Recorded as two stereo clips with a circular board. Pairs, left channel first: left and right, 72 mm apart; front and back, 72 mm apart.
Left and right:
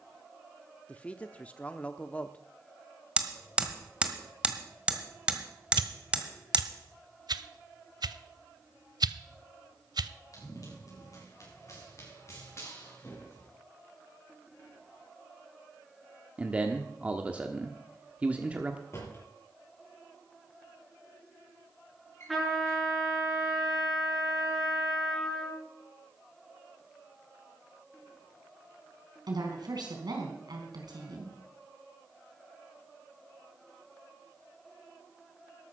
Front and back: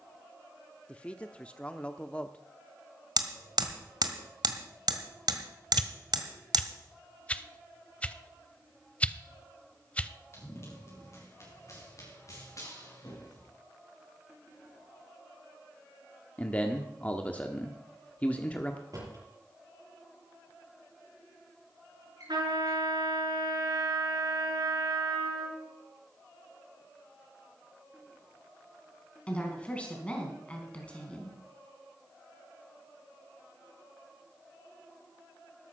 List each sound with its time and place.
0.9 s a man speaking: 50° left, 0.6 m
3.2 s hammering: 165° right, 1.4 m
5.8 s a whoosh: 70° right, 0.7 m
10.3 s running footsteps: 50° left, 8 m; by 13.5 s 35° left, 5.5 m
16.4 s a man speaking: 45° right, 1.1 m
18.9 s a drawer: 140° left, 6 m
22.3 s a trumpet: straight behind, 5.5 m
29.3 s a woman speaking: 75° right, 4.5 m